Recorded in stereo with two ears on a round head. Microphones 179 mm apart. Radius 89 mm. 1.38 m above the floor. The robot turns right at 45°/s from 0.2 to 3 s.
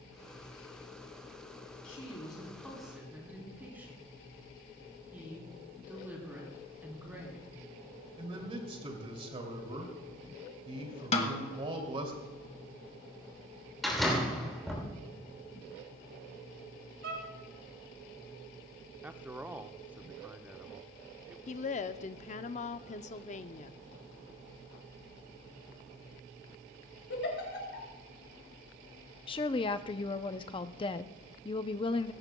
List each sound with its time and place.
1.8 s a woman speaking: 140° left, 3 m; by 7.5 s 170° right, 3 m
8.2 s a man speaking: 30° right (ahead or behind), 2.5 m
11.1 s a snare drum: 35° left (ahead or behind), 1.4 m
13.8 s a door slam: centre (ahead or behind), 3 m
17.0 s a violin: 60° right (ahead or behind), 2.5 m
19.0 s a man speaking: 10° right (ahead or behind), 0.7 m
21.5 s a woman speaking: 35° left (ahead or behind), 0.5 m
27.1 s a giggle: 60° left (ahead or behind), 4.5 m
29.3 s a woman speaking: 25° left (ahead or behind), 0.5 m